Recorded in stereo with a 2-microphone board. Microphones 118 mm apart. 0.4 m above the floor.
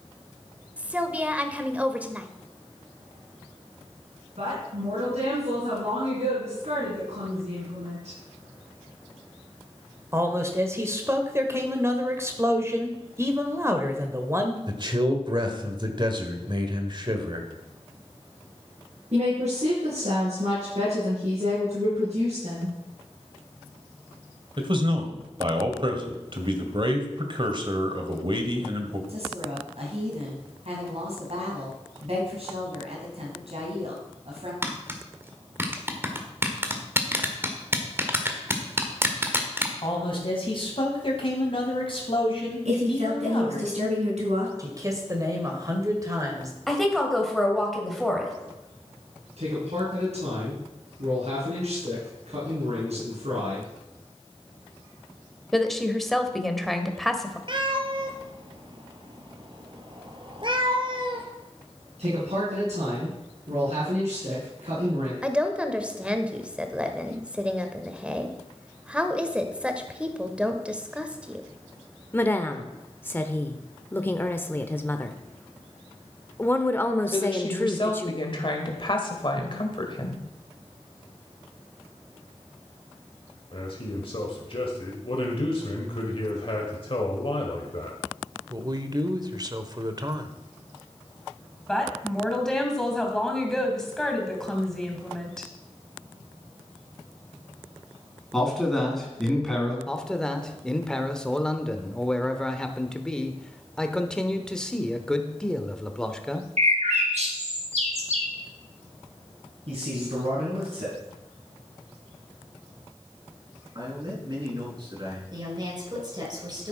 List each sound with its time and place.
0.8 s a woman speaking: 10° right (ahead or behind), 1.1 m
4.4 s a woman speaking: 70° right (ahead or behind), 4.5 m
10.1 s a man speaking: 25° right (ahead or behind), 1.3 m
14.7 s a man speaking: 45° right (ahead or behind), 1.7 m
19.1 s a woman speaking: 70° right (ahead or behind), 6 m
24.6 s a man speaking: 45° right (ahead or behind), 1.8 m
29.1 s a woman speaking: 60° right (ahead or behind), 3 m
34.6 s tapping: 20° right (ahead or behind), 1.5 m
39.8 s a man speaking: 50° left (ahead or behind), 3 m
42.6 s a woman speaking: 75° right (ahead or behind), 5 m
44.6 s a man speaking: 30° right (ahead or behind), 2 m
46.7 s a woman speaking: centre (ahead or behind), 1.9 m
49.4 s a man speaking: 65° right (ahead or behind), 5.5 m
55.5 s a woman speaking: centre (ahead or behind), 1.3 m
57.5 s a cat meowing: 45° right (ahead or behind), 1.2 m
62.0 s a man speaking: 70° right (ahead or behind), 5 m
65.2 s a woman speaking: 10° right (ahead or behind), 1.2 m
72.1 s a woman speaking: 15° left (ahead or behind), 0.8 m
77.1 s a woman speaking: 45° left (ahead or behind), 1.9 m
83.5 s a man speaking: 50° left (ahead or behind), 1.8 m
88.5 s a man speaking: 35° right (ahead or behind), 1.0 m
91.7 s a woman speaking: 5° left (ahead or behind), 2.5 m
98.3 s a man speaking: 5° left (ahead or behind), 3.5 m
99.9 s a man speaking: 5° left (ahead or behind), 1.0 m
106.6 s a bird: 70° right (ahead or behind), 1.9 m
109.7 s a man speaking: 60° right (ahead or behind), 3 m
113.8 s a man speaking: 40° right (ahead or behind), 5 m
115.3 s a woman speaking: 40° right (ahead or behind), 5.5 m